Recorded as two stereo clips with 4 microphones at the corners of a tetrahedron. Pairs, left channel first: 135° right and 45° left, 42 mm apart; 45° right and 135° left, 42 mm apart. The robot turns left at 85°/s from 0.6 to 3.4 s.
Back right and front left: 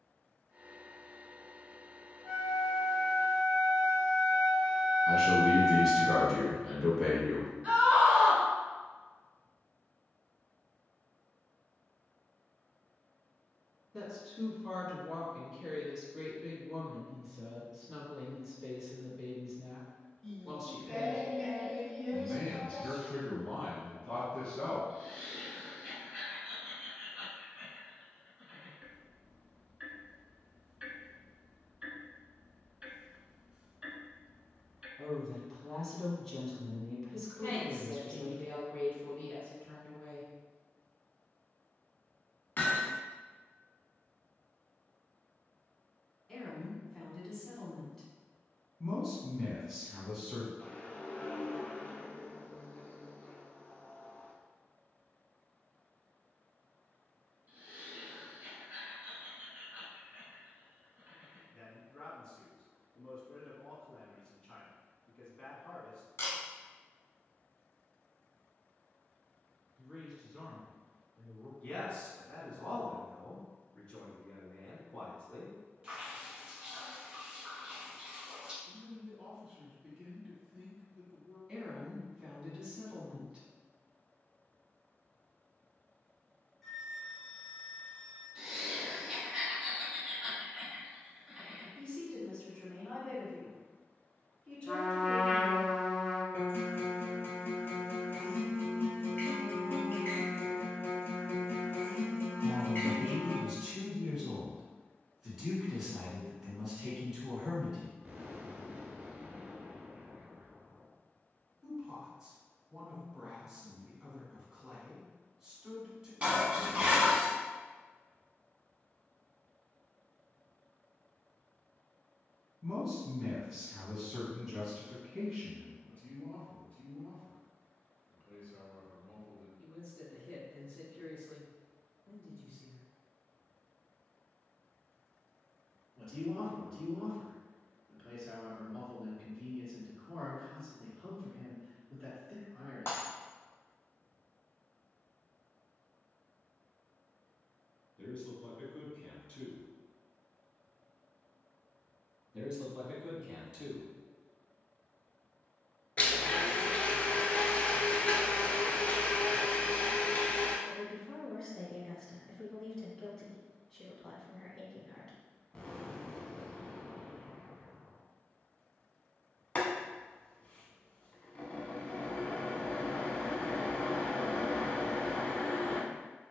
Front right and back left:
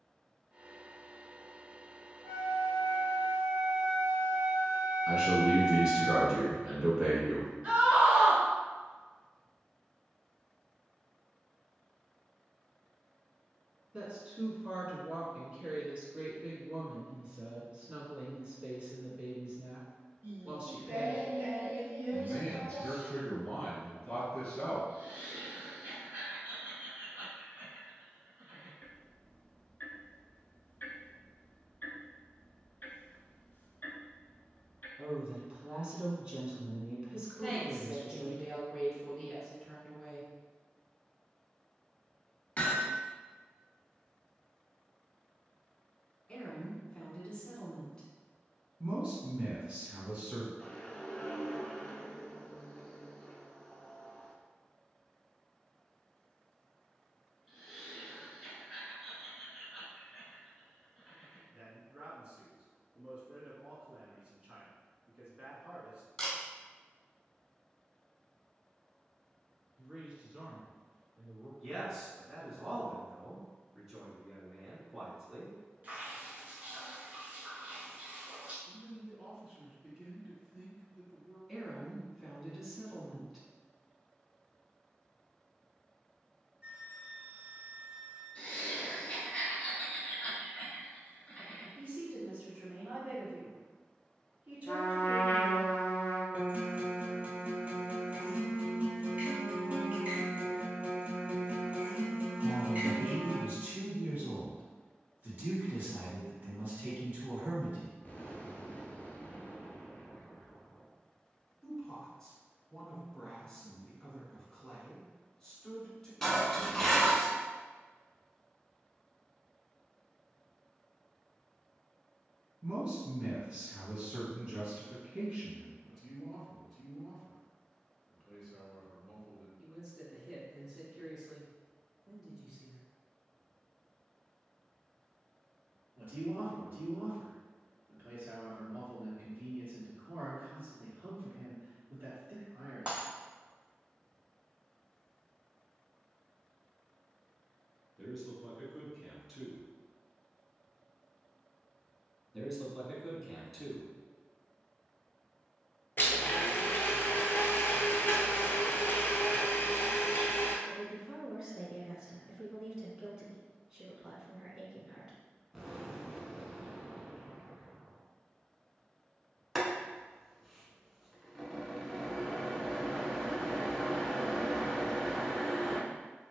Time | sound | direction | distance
2.2 | a flute | 155° right | 1.8 m
5.1 | a man speaking | 140° left | 1.0 m
7.6 | a scream | 85° left | 1.4 m
13.9 | a woman speaking | 110° left | 1.4 m
20.2 | singing | 140° left | 1.4 m
22.1 | a man speaking | 95° right | 1.3 m
24.9 | laughter | 115° left | 1.8 m
28.8 | ticking | 15° right | 0.6 m
35.0 | a woman speaking | 150° left | 1.1 m
37.4 | a woman speaking | 145° right | 1.6 m
42.6 | hammering | 95° right | 1.1 m
46.3 | a woman speaking | 70° right | 1.1 m
48.8 | a man speaking | 130° left | 1.1 m
50.6 | a whoosh | 110° right | 0.6 m
57.5 | laughter | 45° left | 1.5 m
61.5 | a man speaking | 175° left | 1.3 m
66.2 | a camera shutter | 120° right | 1.4 m
69.8 | a man speaking | 110° left | 1.5 m
71.6 | a man speaking | 155° right | 1.1 m
75.8 | dripping | 105° left | 1.1 m
78.7 | a man speaking | 85° left | 1.6 m
81.5 | a woman speaking | 55° left | 1.2 m
86.6 | a flute | 145° left | 1.1 m
88.3 | laughter | 15° right | 1.8 m
91.8 | a woman speaking | 175° left | 1.9 m
94.7 | a trumpet | 50° right | 0.6 m
96.3 | a guitar | 175° right | 1.2 m
102.4 | a man speaking | 120° left | 1.9 m
108.0 | an explosion | straight ahead | 0.9 m
111.6 | a woman speaking | 10° left | 1.6 m
116.2 | dishes clattering | 35° left | 0.8 m
122.6 | a man speaking | 115° left | 1.2 m
125.8 | a man speaking | 140° right | 1.8 m
129.6 | a man speaking | 150° right | 1.4 m
136.0 | a man speaking | 145° left | 2.0 m
142.9 | breaking glass | 165° right | 1.1 m
148.0 | a man speaking | 140° right | 1.3 m
152.3 | a man speaking | 40° left | 1.1 m
156.0 | a blender | 80° right | 0.6 m
160.7 | a woman speaking | 160° left | 1.1 m
165.5 | an explosion | 160° right | 0.8 m
169.6 | boiling | 145° right | 0.7 m